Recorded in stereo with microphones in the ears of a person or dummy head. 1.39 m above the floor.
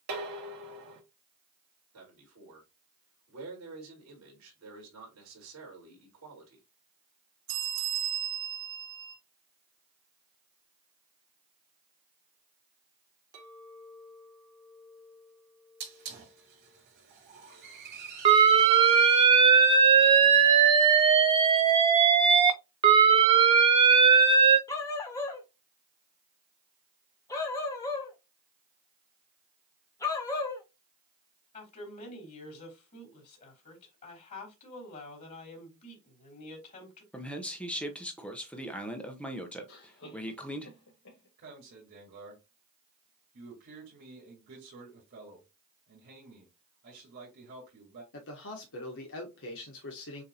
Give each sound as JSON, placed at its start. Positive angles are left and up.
{"t": 0.1, "sound": "dishes clattering", "side_deg": -70, "distance_m": 1.6}
{"t": 1.9, "sound": "a man speaking", "side_deg": -80, "distance_m": 3.0}
{"t": 7.5, "sound": "a bell", "side_deg": -85, "distance_m": 3.0}
{"t": 13.3, "sound": "a clink", "side_deg": -65, "distance_m": 2.0}
{"t": 15.8, "sound": "a hiss", "side_deg": -50, "distance_m": 3.5}
{"t": 18.2, "sound": "an alarm", "side_deg": -25, "distance_m": 0.6}
{"t": 24.7, "sound": "a dog barking", "side_deg": 15, "distance_m": 1.5}
{"t": 31.5, "sound": "a woman speaking", "side_deg": 40, "distance_m": 3.5}
{"t": 37.1, "sound": "a man speaking", "side_deg": 5, "distance_m": 0.7}
{"t": 39.7, "sound": "laughter", "side_deg": 70, "distance_m": 1.8}
{"t": 41.4, "sound": "a man speaking", "side_deg": -55, "distance_m": 3.5}
{"t": 48.1, "sound": "a man speaking", "side_deg": 70, "distance_m": 1.2}